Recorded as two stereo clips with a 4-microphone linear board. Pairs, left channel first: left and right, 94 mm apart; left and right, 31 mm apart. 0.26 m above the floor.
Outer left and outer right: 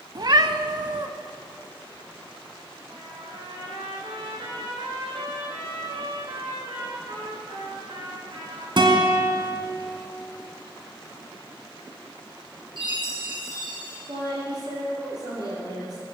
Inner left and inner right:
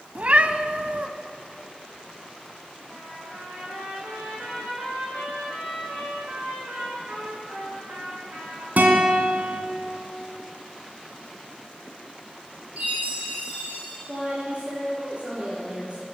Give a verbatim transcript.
Flying circles on the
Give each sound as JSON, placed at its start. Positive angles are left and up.
{"t": 0.1, "sound": "a cat meowing", "side_deg": -50, "distance_m": 0.6}
{"t": 2.9, "sound": "a trumpet", "side_deg": -65, "distance_m": 4.0}
{"t": 8.8, "sound": "a guitar", "side_deg": -55, "distance_m": 1.8}
{"t": 12.8, "sound": "a chime", "side_deg": -55, "distance_m": 5.0}
{"t": 14.1, "sound": "a woman speaking", "side_deg": -40, "distance_m": 6.5}